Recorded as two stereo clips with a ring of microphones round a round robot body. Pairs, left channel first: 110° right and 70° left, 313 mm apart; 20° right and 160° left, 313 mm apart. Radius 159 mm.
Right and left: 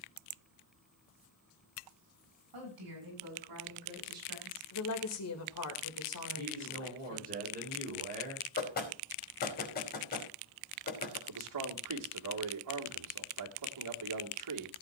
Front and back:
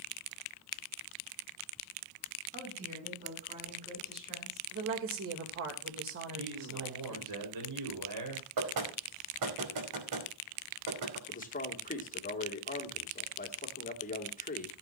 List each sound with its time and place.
2.5 s a woman speaking: 90° left, 8 m; by 4.6 s 85° left, 10 m
4.7 s a woman speaking: 155° right, 3.5 m
6.4 s a man speaking: 130° left, 4.5 m
8.6 s knocking: 175° right, 5 m
11.3 s a man speaking: 45° left, 2.5 m